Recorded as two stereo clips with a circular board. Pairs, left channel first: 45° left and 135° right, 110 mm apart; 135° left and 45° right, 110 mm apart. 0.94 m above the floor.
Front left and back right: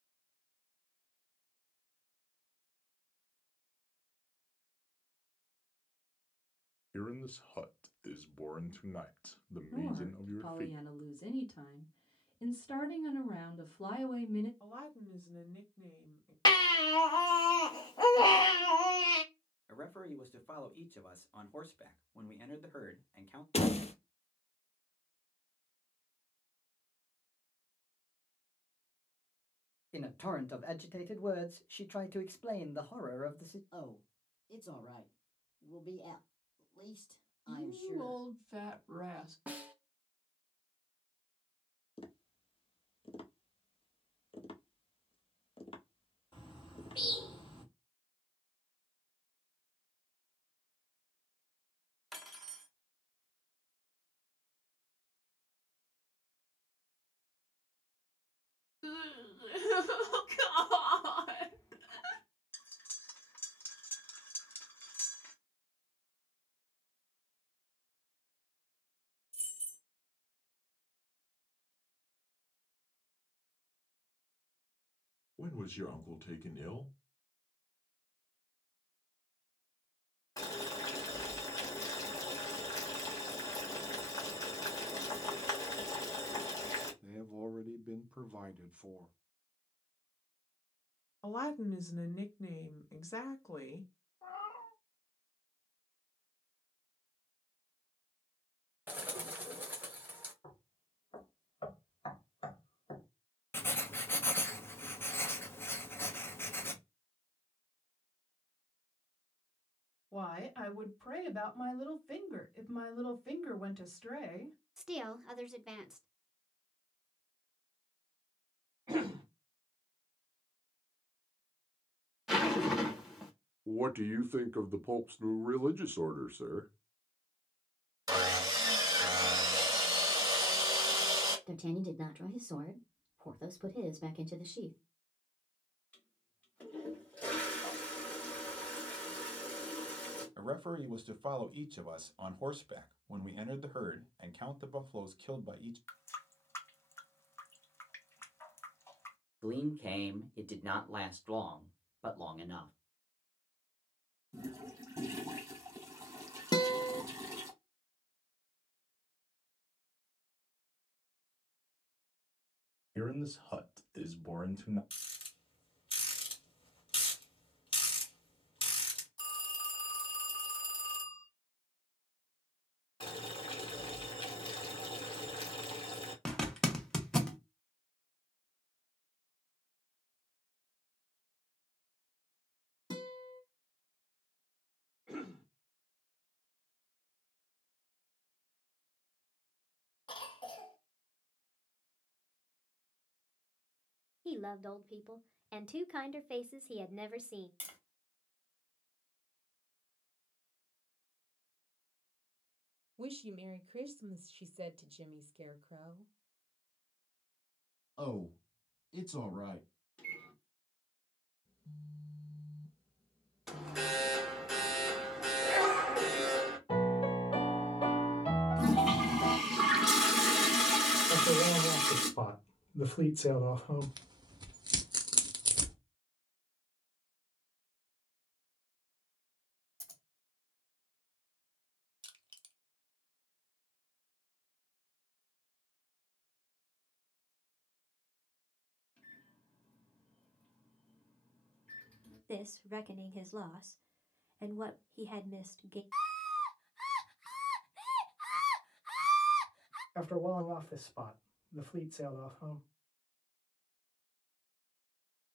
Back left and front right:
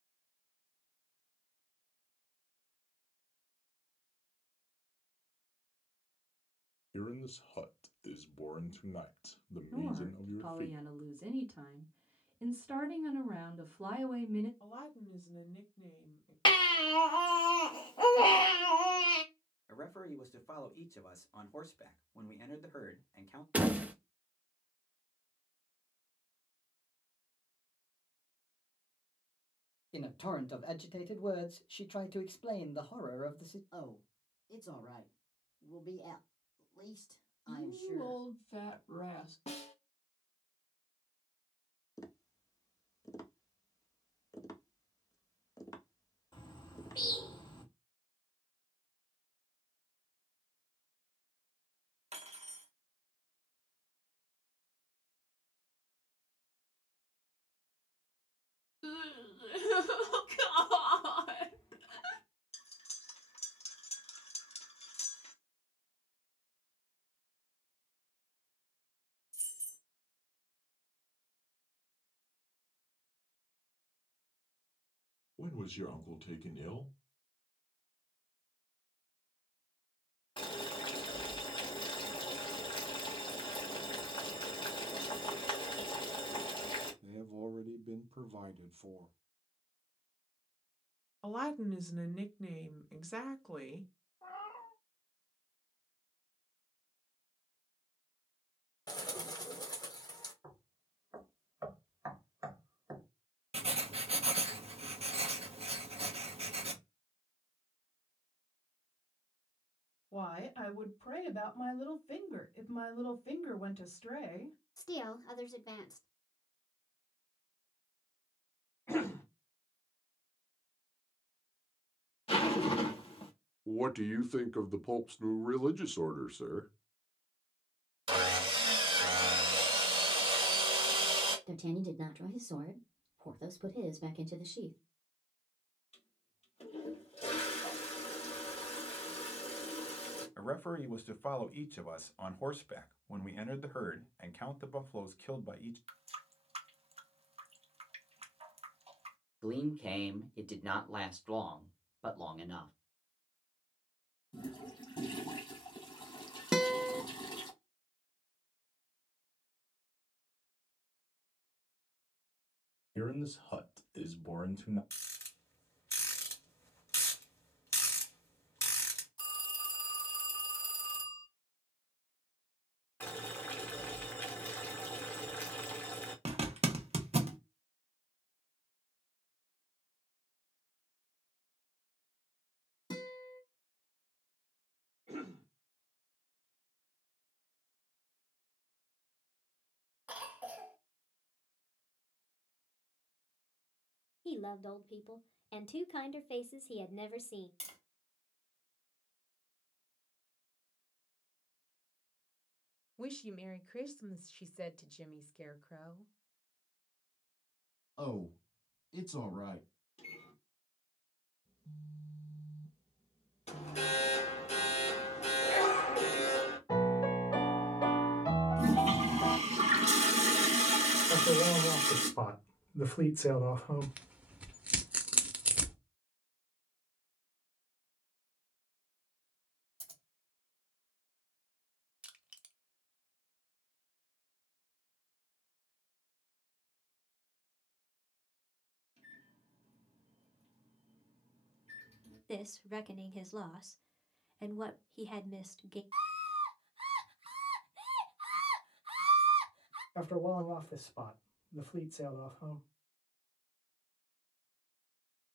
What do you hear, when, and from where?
6.9 s a man speaking: 120° left, 0.6 m
9.7 s a woman speaking: 25° left, 1.0 m
14.6 s a woman speaking: 115° left, 1.3 m
16.4 s a baby crying: 95° left, 0.9 m
19.7 s a man speaking: 100° left, 0.9 m
23.5 s a door slam: 30° left, 0.6 m
29.9 s a man speaking: 115° left, 0.9 m
33.7 s a man speaking: 85° left, 1.7 m
37.5 s a woman speaking: 140° left, 1.4 m
39.5 s a snare drum: 150° left, 0.7 m
42.0 s tapping: 80° left, 0.7 m
46.3 s a bird: 90° left, 1.5 m
52.1 s cutlery clinking: 45° right, 0.9 m
58.8 s crying: 105° left, 1.5 m
62.5 s cutlery clinking: 115° left, 0.8 m
69.3 s keys jangling: 75° left, 0.8 m
75.4 s a man speaking: 115° left, 1.5 m
80.4 s boiling: 100° left, 1.1 m
87.0 s a man speaking: 55° right, 0.6 m
91.2 s a woman speaking: 45° left, 0.8 m
94.2 s a cat meowing: 95° left, 0.9 m
98.9 s a bird: 160° left, 1.0 m
100.4 s knocking: 10° left, 1.1 m
103.5 s writing: 25° right, 0.6 m
110.1 s a woman speaking: 135° left, 1.4 m
114.8 s a woman speaking: 145° left, 0.7 m
118.9 s a cough: 175° right, 1.0 m
122.3 s a zipper: 140° left, 1.0 m
123.7 s a man speaking: 140° right, 0.5 m
128.1 s sawing: 80° right, 1.3 m
131.5 s a woman speaking: 60° right, 1.1 m
135.9 s a toilet flushing: 120° left, 1.4 m
140.4 s a man speaking: 155° right, 0.6 m
145.9 s a running tap: 20° right, 0.6 m
149.4 s a man speaking: 105° right, 0.9 m
154.3 s a toilet flushing: 165° left, 0.9 m
156.5 s a guitar: 35° left, 0.5 m
162.9 s a man speaking: 125° left, 1.6 m
164.9 s a rattle: 75° left, 1.2 m
169.2 s a phone ringing: 95° left, 1.9 m
173.0 s boiling: 65° left, 1.1 m
176.2 s a zipper: 40° right, 0.8 m
182.9 s a guitar: 95° left, 2 m
185.1 s a cough: 50° right, 1.1 m
190.1 s a cough: 30° left, 0.9 m
194.2 s a woman speaking: 145° left, 0.7 m
197.6 s tapping: 60° right, 1.2 m
203.0 s a woman speaking: 145° right, 0.5 m
208.0 s a man speaking: 90° left, 1.9 m
210.0 s a microwave: 125° left, 1.2 m
211.4 s a phone buzzing: 115° left, 1.7 m
213.5 s an alarm: 140° left, 0.8 m
216.7 s a piano: 85° left, 1.2 m
218.6 s a toilet flushing: 45° right, 1.0 m
221.1 s a man speaking: 65° left, 1.1 m
223.8 s tearing paper: 115° right, 0.5 m
229.8 s scissors: 75° right, 1.1 m
232.0 s crushing: 120° right, 0.6 m
239.0 s a microwave: 30° right, 1.2 m
242.3 s a woman speaking: 130° right, 0.6 m
245.9 s a scream: 40° right, 0.6 m
249.9 s a man speaking: 125° left, 1.7 m